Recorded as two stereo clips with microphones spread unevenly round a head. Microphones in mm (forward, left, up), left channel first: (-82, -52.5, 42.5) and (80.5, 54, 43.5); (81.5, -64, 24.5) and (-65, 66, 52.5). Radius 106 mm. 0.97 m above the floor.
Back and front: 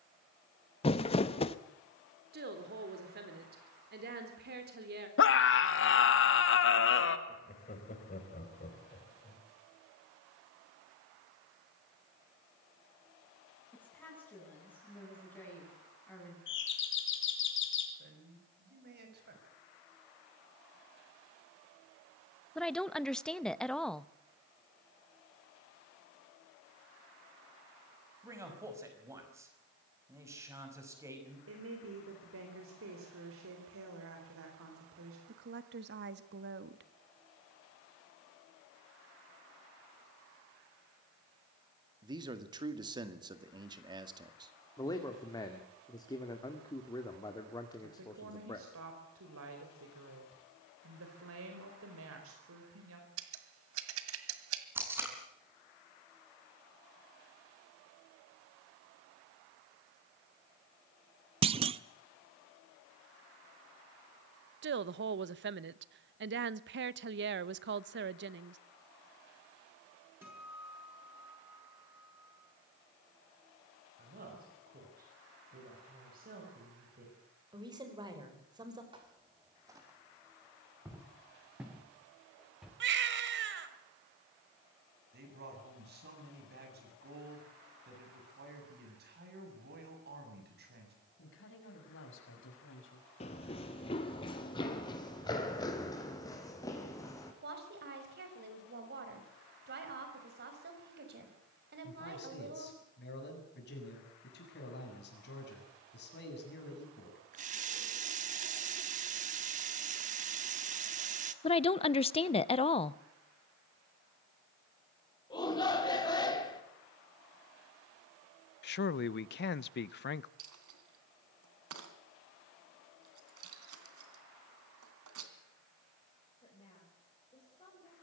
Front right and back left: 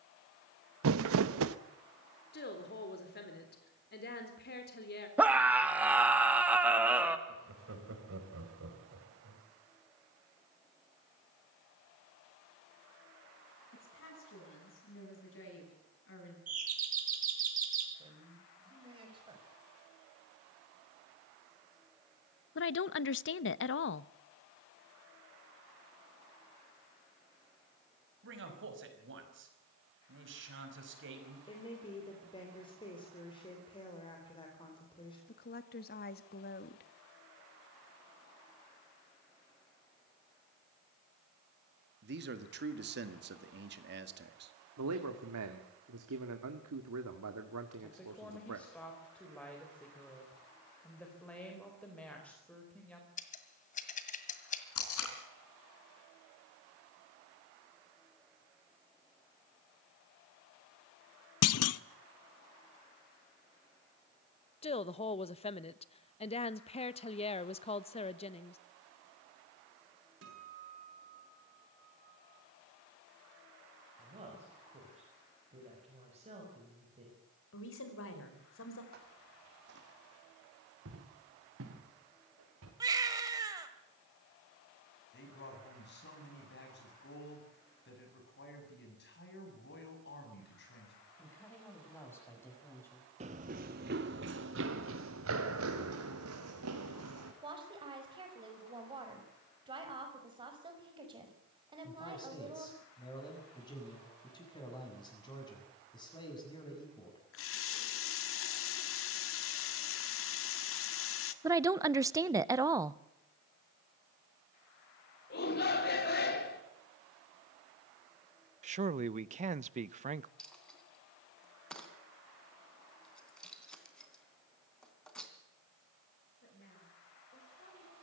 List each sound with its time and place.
0.8 s crumpling: 150° left, 1.0 m
2.3 s a woman speaking: 5° right, 3.5 m
5.2 s a scream: 135° right, 2 m
7.3 s laughter: 160° left, 4 m
13.7 s a woman speaking: 65° right, 10 m
16.5 s a doorbell: 170° right, 3.5 m
18.0 s a man speaking: 70° left, 6.5 m
22.6 s a woman speaking: 60° right, 0.7 m
28.2 s a man speaking: 110° left, 5.5 m
31.5 s a woman speaking: 25° left, 4.5 m
35.3 s a woman speaking: straight ahead, 1.3 m
42.0 s a man speaking: 100° left, 2 m
44.8 s a man speaking: 140° left, 2.0 m
47.8 s a woman speaking: 40° left, 4.5 m
53.2 s scissors: 15° left, 1.9 m
54.8 s tape being pulled: 45° right, 5 m
61.4 s a clunk: 30° right, 0.5 m
64.6 s a woman speaking: 10° left, 0.9 m
70.2 s a guitar: 115° left, 9 m
74.0 s a woman speaking: 80° left, 6.5 m
77.5 s a woman speaking: 35° right, 5 m
78.9 s footsteps: 100° left, 3.5 m; by 82.7 s 120° left, 6 m
82.8 s a baby crying: 70° left, 2 m
85.1 s a man speaking: 5° right, 8.5 m
91.2 s a woman speaking: 120° right, 6.5 m
93.2 s running footsteps: 165° left, 1.2 m; by 97.3 s 140° left, 3.5 m
97.4 s a woman speaking: 70° left, 5.5 m
101.8 s a man speaking: 110° right, 7.5 m
107.3 s a running tap: 20° right, 1.3 m
111.4 s a woman speaking: 150° right, 0.7 m
115.3 s a shout: 80° right, 3.5 m
118.6 s a man speaking: 165° right, 0.6 m
120.4 s a dropped coin: 45° left, 3 m
126.4 s a woman speaking: 80° right, 6.5 m